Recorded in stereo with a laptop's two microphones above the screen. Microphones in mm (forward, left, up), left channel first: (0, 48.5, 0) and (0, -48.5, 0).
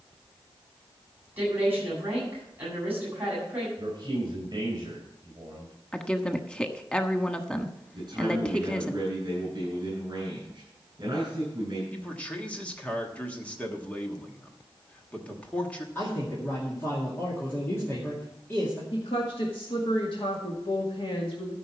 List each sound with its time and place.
1.4 s a woman speaking: 20° right (ahead or behind), 8 m
3.8 s a man speaking: 35° right (ahead or behind), 4.5 m
5.9 s a woman speaking: 10° left (ahead or behind), 1.3 m
7.9 s a man speaking: 45° right (ahead or behind), 7.5 m
11.9 s a man speaking: 15° left (ahead or behind), 1.3 m
15.9 s a man speaking: 25° left (ahead or behind), 2 m
18.9 s a woman speaking: 65° left (ahead or behind), 2.0 m